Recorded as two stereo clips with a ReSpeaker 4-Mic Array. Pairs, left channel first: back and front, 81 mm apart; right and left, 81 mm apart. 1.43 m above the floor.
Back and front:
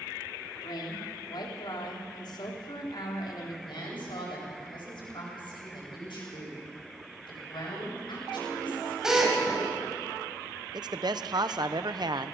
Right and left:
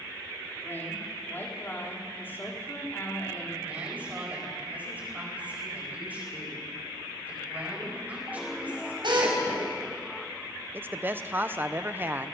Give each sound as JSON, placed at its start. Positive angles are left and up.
{"t": 0.6, "sound": "a woman speaking", "azimuth_deg": -155, "distance_m": 3.5}
{"t": 3.6, "sound": "a woman speaking", "azimuth_deg": 160, "distance_m": 8.0}
{"t": 9.0, "sound": "a drill", "azimuth_deg": 80, "distance_m": 5.5}
{"t": 10.7, "sound": "a man speaking", "azimuth_deg": 25, "distance_m": 0.9}